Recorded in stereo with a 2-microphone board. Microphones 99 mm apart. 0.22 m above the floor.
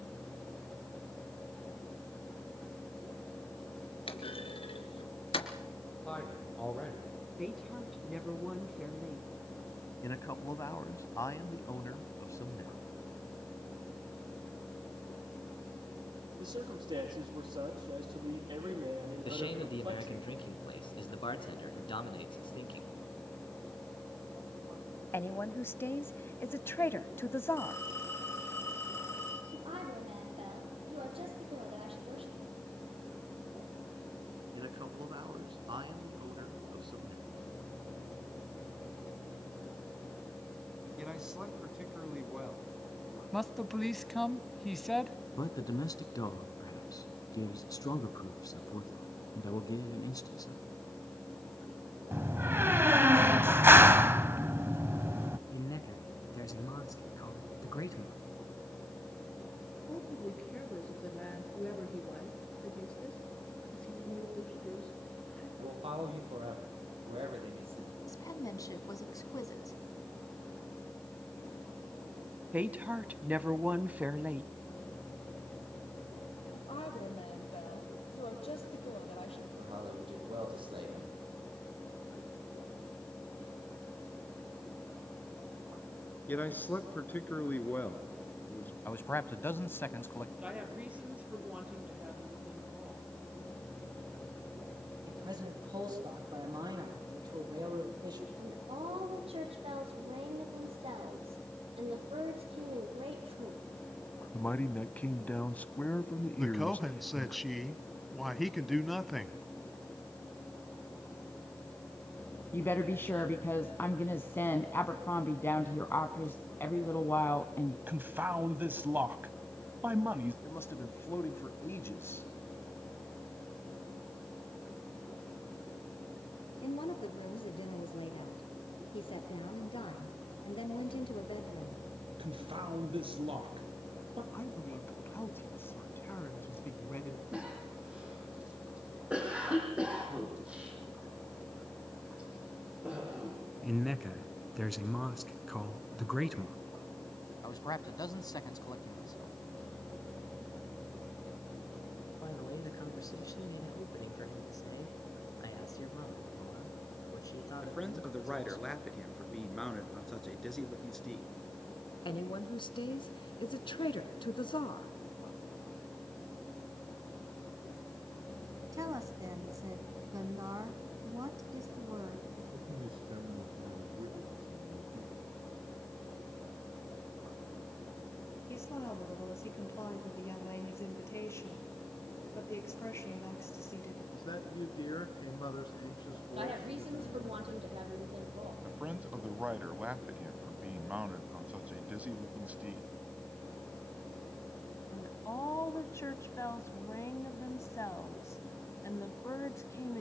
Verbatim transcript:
Hi, already. Descartes never won fairly. In a couple of hours, I am the owner of some milk. The circumstances were such as to leave every man in The shame of the American drinking place is the bartender who dominates its thinking. Anyone who stays is a traitor to the Tsar. If I were a man fell, you are just the boy that I should worship. In a couple of hours, I am the owner of some milk. Yet I slept particularly well. Must the police come? He said. But the domestic dog, perhaps, gives stronger proofs of forethought, and I will give an instance of it. In Mecca, there's a mosque called the Great One. Hopefully careless of the man, whoever he was, that Eustace, if you knew Eustace, will follow you forever, wherever they may see. His penmanship was exquisite. Descartes never won fairly. I were a man fell, you are just the boy that I should. Father would do well to slay him. Yet I slept particularly well. I was perhaps a dozen seconds collecting. I have reasons for wanting to have anything at all. President Polstock by a mine operator to a railroad official. And all the church bells rang of themselves, and the birds came in great troop. The mighty neck came down square from the ears. The Kohen, said she, why, he can do nothing. You better be sure, because I'm going to send Abercrombie down to your office every little while and confound this lock. My money, it must have been floating for ages. In one of the rooms, the dinner was laid out. He sat down and dined, and then went into a bedroom. Confound this lock. But I believe Plautius or Terence was being read in... In Mecca, there's a mosque called the Great One. I was perhaps a dozen seconds collecting myself. Finally, the conversation and an opening for him to say, I asked your mother, Laura, what she thought of... The friends of the writer laugh at him for being mounted on such a dizzy-looking steed. Anyone who stays is a traitor to the Tsar. Tell us then, said Gundar, what is the word? He smiled a little as he complied with the young lady's invitation, but the expression of ecstasy did. Is that you, dear? A mother's anxious voice. I have reasons for wanting to have everything wrong. The friends of the writer laughed at him for being mounted on such a dizzy-looking steed. And all the church bells rang of themselves, and the birds came in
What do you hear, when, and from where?
4.1 s a clunk: 65° left (ahead or behind), 3 m
6.0 s a man speaking: 10° left (ahead or behind), 8.5 m
7.4 s a woman speaking: centre (ahead or behind), 2 m
10.0 s a man speaking: 30° left (ahead or behind), 1.1 m
16.4 s a man speaking: 55° right (ahead or behind), 8.5 m
19.2 s a man speaking: 60° left (ahead or behind), 3 m
25.1 s a woman speaking: 25° left (ahead or behind), 1.1 m
27.6 s a phone ringing: 25° left (ahead or behind), 8.5 m
29.5 s a woman speaking: 70° right (ahead or behind), 8 m
34.5 s a man speaking: 50° right (ahead or behind), 3 m
41.0 s a man speaking: 5° right (ahead or behind), 2 m
43.3 s a man speaking: centre (ahead or behind), 1.1 m
45.4 s a man speaking: 40° left (ahead or behind), 2 m
52.1 s a door slam: 25° right (ahead or behind), 0.7 m
55.5 s a man speaking: 35° left (ahead or behind), 2.5 m
59.9 s a woman speaking: 10° left (ahead or behind), 3.5 m
65.6 s a man speaking: 80° right, 8.5 m
68.1 s a woman speaking: 35° left (ahead or behind), 2 m
72.5 s a woman speaking: 15° right (ahead or behind), 1.1 m
76.5 s a woman speaking: 75° left (ahead or behind), 5.5 m
79.6 s a man speaking: 60° right (ahead or behind), 9.5 m
86.3 s a man speaking: 20° left (ahead or behind), 3 m
88.8 s a man speaking: 25° left (ahead or behind), 1.0 m
90.4 s a woman speaking: 15° right (ahead or behind), 6 m
95.1 s a man speaking: 45° right (ahead or behind), 7 m
98.4 s a woman speaking: 75° right (ahead or behind), 7.5 m
104.3 s a man speaking: 15° left (ahead or behind), 1.1 m
106.4 s a man speaking: centre (ahead or behind), 1.5 m
112.5 s a woman speaking: 25° left (ahead or behind), 1.5 m
117.9 s a man speaking: 20° right (ahead or behind), 1.6 m
120.4 s a man speaking: 25° left (ahead or behind), 1.6 m
126.6 s a woman speaking: 65° left (ahead or behind), 4 m
132.2 s a man speaking: 65° right (ahead or behind), 4 m
134.3 s a woman speaking: 25° left (ahead or behind), 2 m
137.3 s a cough: 10° right (ahead or behind), 9 m
143.6 s a man speaking: centre (ahead or behind), 2 m
147.4 s a man speaking: 40° left (ahead or behind), 1.2 m
152.2 s a man speaking: 40° left (ahead or behind), 3.5 m
157.6 s a man speaking: 5° left (ahead or behind), 2.5 m
162.1 s a woman speaking: 55° left (ahead or behind), 2.5 m
168.7 s a woman speaking: 35° right (ahead or behind), 2.0 m
172.5 s a man speaking: 60° right (ahead or behind), 3.5 m
178.5 s a woman speaking: 25° left (ahead or behind), 5.5 m
184.1 s a man speaking: 50° left (ahead or behind), 3 m
186.3 s a woman speaking: 80° right, 7 m
188.6 s a man speaking: 15° right (ahead or behind), 1.2 m
194.9 s a woman speaking: 30° left (ahead or behind), 1.4 m